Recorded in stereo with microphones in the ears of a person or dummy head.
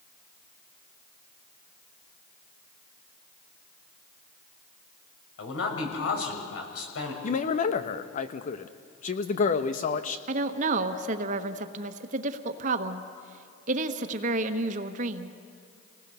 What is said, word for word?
I will not be positive about the Spanish. You may remember her, I concluded. She was the girl we saw at sh- I don't know, said the Reverend Septimus. It's a difficult problem. It is such a very unusual dream.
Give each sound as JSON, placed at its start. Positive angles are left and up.
{"t": 5.4, "sound": "a man speaking", "side_deg": 90, "distance_m": 5.5}
{"t": 7.2, "sound": "a man speaking", "side_deg": 45, "distance_m": 1.1}
{"t": 10.3, "sound": "a woman speaking", "side_deg": -45, "distance_m": 1.2}